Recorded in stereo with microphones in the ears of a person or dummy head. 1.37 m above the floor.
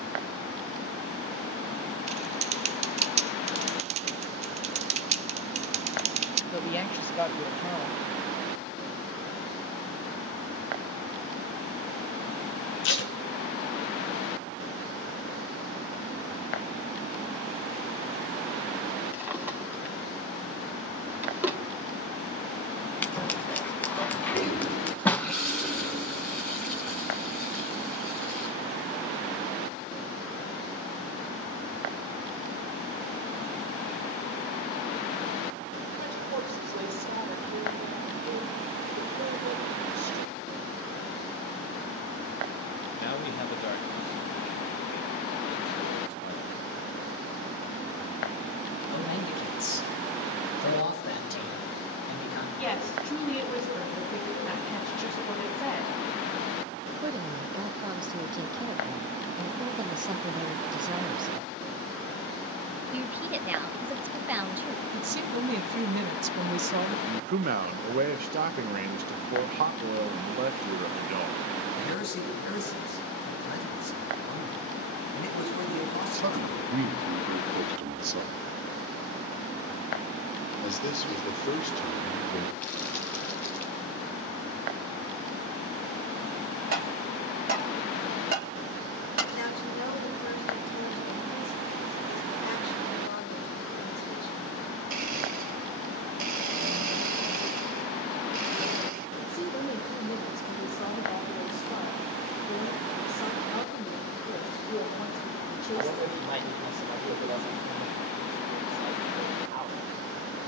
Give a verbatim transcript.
He'll be anxious about your return. Corpses lay scattered here and there on the pavement near the full-lit street. Now we have a darkness in which we can paint the unexplored twilight. O mendicants, throw off that tape and become... Yes, Juliet whispered, but they could not catch just what it said. Accordingly, God promised he would take care of them and afford them the supper they were desirous of. We repeat it now because of its profound truth. It seemed only a few minutes when we saw the... In Kumaun, a way of stopping rain is to pour hot oil in the left ear of a dog. The heresy of heresies had planted itself among you, and it was for the apostles... Suddenly, we drew very close to my son. As this was the first time he'd been... Now, to know the first intelligible principles is the action belonging to the human species. It seemed only a few minutes when we saw the buffalo start, blink, and some uncommanded force flew at once began to chase them. I wonder if he might become some idea of what else became of the Jews who were excited to hold power.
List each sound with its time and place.
2.1 s typing on a keyboard: 40° right (ahead or behind), 0.7 m
6.5 s a woman speaking: 10° left (ahead or behind), 1.7 m
12.8 s tape being pulled: 65° left (ahead or behind), 1.3 m
19.1 s a drawer: 15° right (ahead or behind), 1.8 m
23.0 s scissors: 10° left (ahead or behind), 0.9 m
24.3 s a toilet flushing: 5° left (ahead or behind), 7.5 m
36.0 s a woman speaking: 50° right (ahead or behind), 5 m
43.0 s a man speaking: 55° left (ahead or behind), 1.5 m
48.9 s a man speaking: 65° left (ahead or behind), 8 m
52.6 s a woman speaking: 5° left (ahead or behind), 10 m
56.9 s a woman speaking: 20° right (ahead or behind), 1.1 m
62.9 s a woman speaking: 10° right (ahead or behind), 1.3 m
64.9 s a woman speaking: 60° right (ahead or behind), 1.8 m
67.1 s a man speaking: 50° right (ahead or behind), 0.8 m
71.8 s a man speaking: 60° left (ahead or behind), 7.5 m
76.1 s a man speaking: 70° right (ahead or behind), 1.9 m
80.6 s a man speaking: 40° left (ahead or behind), 3 m
82.6 s crushing: 10° left (ahead or behind), 6.5 m
86.7 s tapping: 40° right (ahead or behind), 3.5 m
89.3 s a woman speaking: 60° left (ahead or behind), 7 m
94.9 s a blender: 50° right (ahead or behind), 1.6 m
99.2 s a woman speaking: 25° left (ahead or behind), 4.5 m
105.7 s a man speaking: 40° right (ahead or behind), 6.5 m